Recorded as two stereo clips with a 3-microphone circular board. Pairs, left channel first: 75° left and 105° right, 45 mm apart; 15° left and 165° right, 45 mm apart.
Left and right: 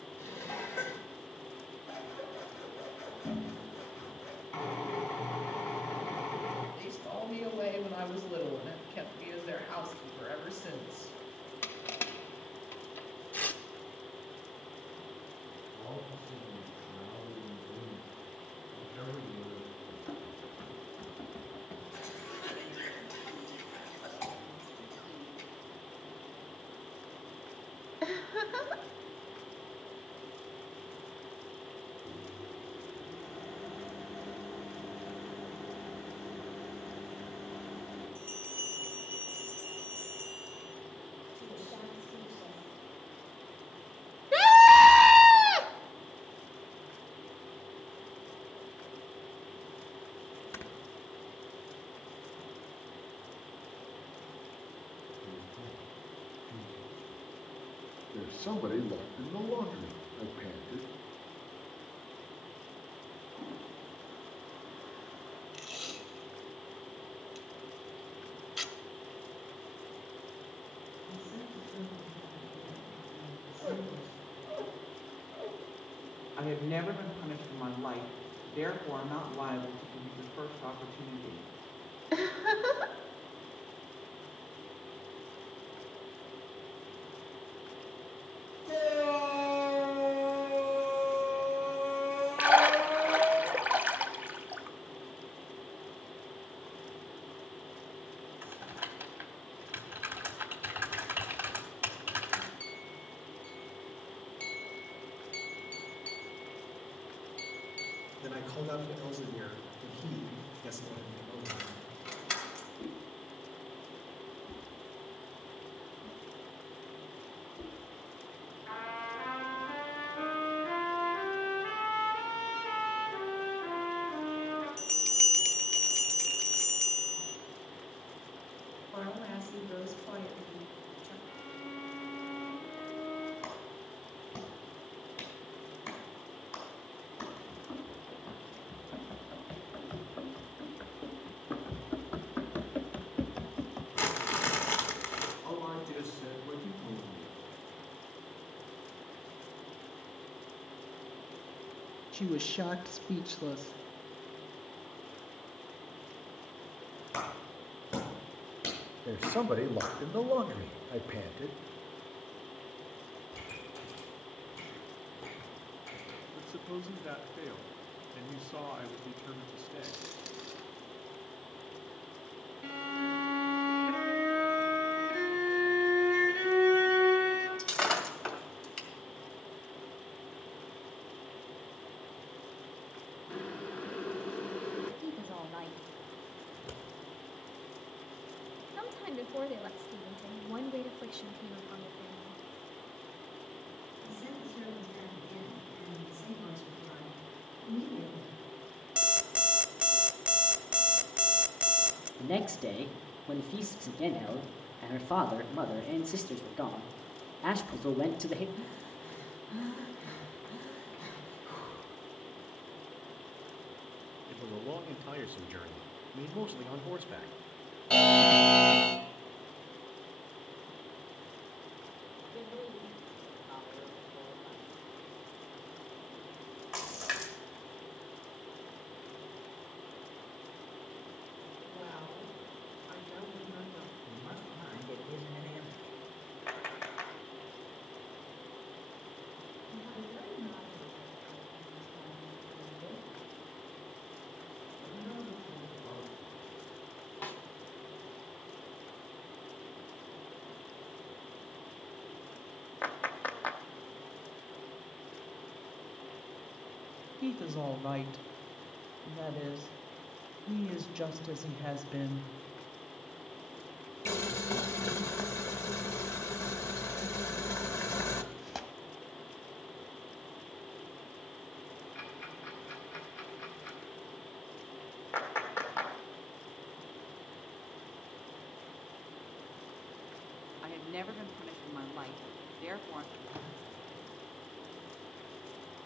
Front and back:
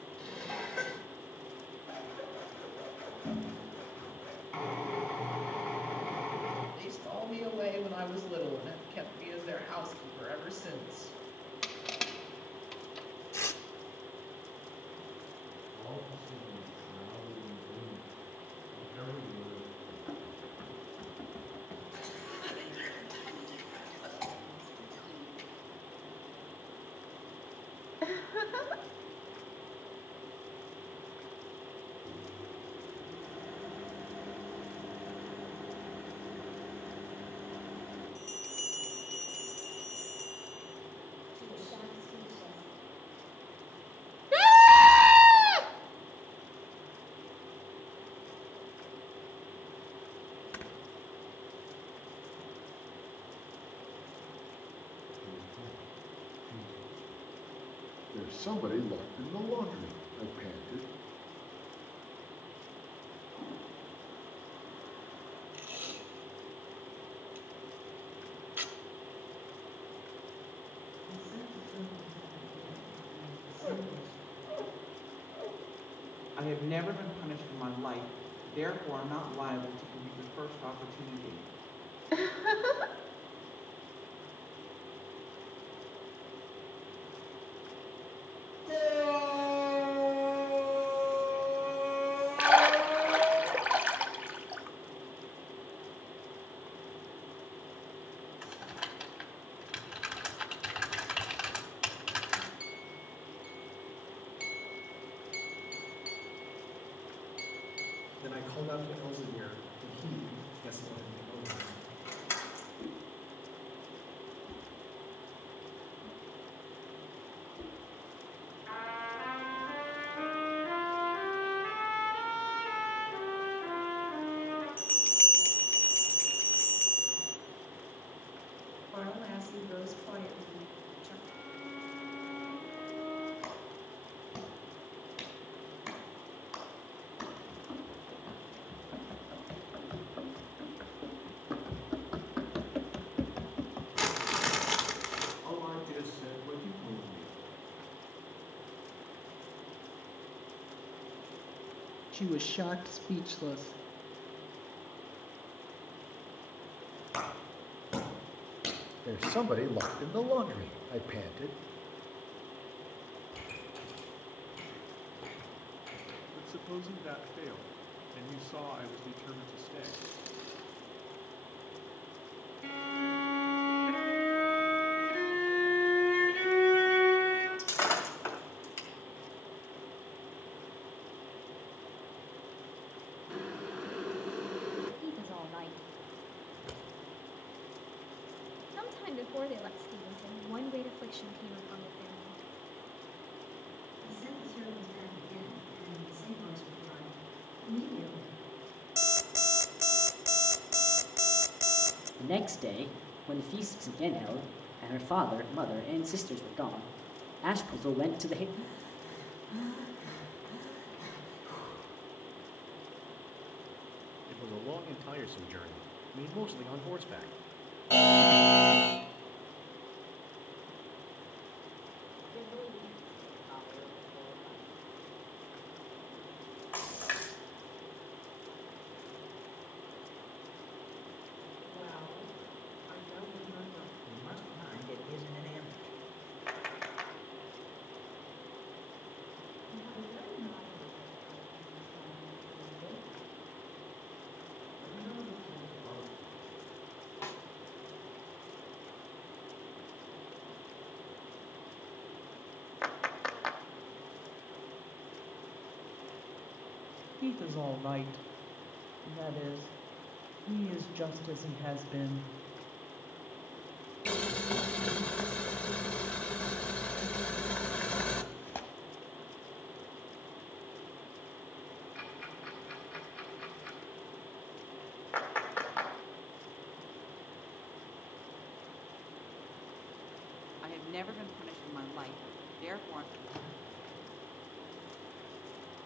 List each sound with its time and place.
0.2 s dishes clattering: 90° left, 1.3 m
1.9 s scissors: 75° left, 4.5 m
4.5 s a drill: 90° left, 5.5 m
6.8 s a man speaking: 115° left, 3 m
11.6 s crushing: 100° left, 0.6 m
13.3 s tearing paper: 30° left, 0.7 m
15.7 s a man speaking: 130° left, 2.5 m
19.9 s running footsteps: 80° left, 2.5 m; by 21.8 s 60° left, 3.5 m
21.9 s a cough: 95° left, 4.5 m
28.0 s a giggle: 5° left, 0.7 m
32.0 s a microwave: 95° left, 7.5 m
38.1 s a bell: 60° right, 1.2 m
41.3 s a woman speaking: 90° left, 2.5 m
44.3 s a scream: 155° left, 0.5 m
50.5 s snoring: 60° left, 0.8 m
55.2 s a man speaking: 120° left, 5.5 m
58.1 s a man speaking: 60° left, 1.3 m
63.3 s a toilet flushing: 5° right, 3.5 m
65.5 s tape being pulled: 165° left, 0.9 m
71.1 s a woman speaking: 95° left, 4.5 m
73.5 s a squeak: 20° right, 2.5 m
76.4 s a woman speaking: 105° left, 1.8 m
82.1 s a giggle: 15° right, 1.2 m
88.7 s a shout: 100° left, 4 m
92.4 s a splash: 130° right, 0.9 m
98.4 s typing on a keyboard: 90° right, 1.2 m
102.6 s a clink: 125° left, 3 m
108.2 s a man speaking: 20° right, 2.5 m
111.5 s keys jangling: 5° left, 2.5 m
112.8 s a whoosh: 50° left, 1.6 m
118.7 s a trumpet: 100° left, 6.5 m
124.8 s a bell: 5° left, 0.9 m
128.9 s a woman speaking: 110° left, 3.5 m
131.2 s a violin: 120° left, 6.5 m
133.4 s a clap: 110° left, 4.5 m
137.5 s running footsteps: 120° left, 4.5 m; by 143.8 s 25° right, 0.7 m
143.9 s crumpling: 105° left, 1.3 m
145.4 s a man speaking: 70° left, 5 m
152.1 s a woman speaking: 35° left, 0.5 m
157.1 s a clap: 105° left, 6.5 m
159.1 s a man speaking: 115° right, 0.8 m
163.3 s a pop: 100° left, 4.5 m
166.3 s a man speaking: 145° right, 0.5 m
169.8 s a crack: 30° right, 2 m
172.6 s a violin: 35° right, 2.5 m
177.6 s breaking glass: 5° left, 2.5 m
183.3 s boiling: 125° left, 0.9 m
185.0 s a woman speaking: 135° right, 0.9 m
186.5 s scissors: 110° left, 1.7 m
188.8 s a woman speaking: 45° right, 0.6 m
194.0 s a woman speaking: 100° left, 6.5 m
199.0 s an alarm clock: 170° right, 0.6 m
202.2 s a man speaking: 120° left, 0.8 m
208.6 s breathing: 25° left, 3.5 m
214.3 s a man speaking: 135° right, 0.6 m
217.9 s a buzzer: 5° left, 0.9 m
222.3 s a man speaking: straight ahead, 1.9 m
226.7 s a splash: 25° right, 3 m
231.6 s a woman speaking: 10° right, 2 m
234.1 s a man speaking: 60° right, 1.6 m
236.5 s a clap: 95° left, 1.9 m
239.7 s a woman speaking: 10° right, 3.5 m
244.8 s a man speaking: 90° left, 6.5 m
247.2 s a snare drum: 35° left, 1.1 m
252.8 s a clap: 85° left, 0.8 m
257.2 s a woman speaking: 170° right, 0.8 m
264.1 s boiling: 80° left, 0.7 m
268.4 s tearing paper: 15° right, 0.9 m
271.9 s ticking: 95° left, 4 m
275.1 s a clap: 60° left, 1.7 m
280.6 s a woman speaking: 110° right, 0.6 m
283.1 s a drawer: 60° right, 1.2 m